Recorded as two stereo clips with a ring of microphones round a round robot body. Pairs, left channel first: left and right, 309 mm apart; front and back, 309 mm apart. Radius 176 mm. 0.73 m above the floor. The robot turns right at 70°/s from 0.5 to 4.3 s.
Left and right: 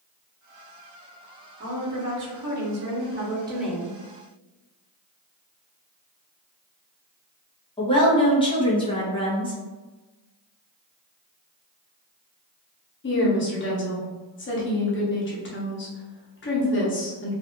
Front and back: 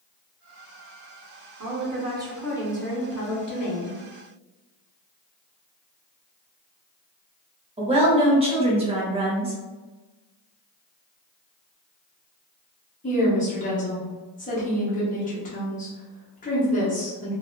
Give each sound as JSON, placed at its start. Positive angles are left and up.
{"t": 1.6, "sound": "a woman speaking", "azimuth_deg": -145, "distance_m": 1.0}
{"t": 7.8, "sound": "a woman speaking", "azimuth_deg": 140, "distance_m": 0.9}
{"t": 13.0, "sound": "a woman speaking", "azimuth_deg": 55, "distance_m": 0.9}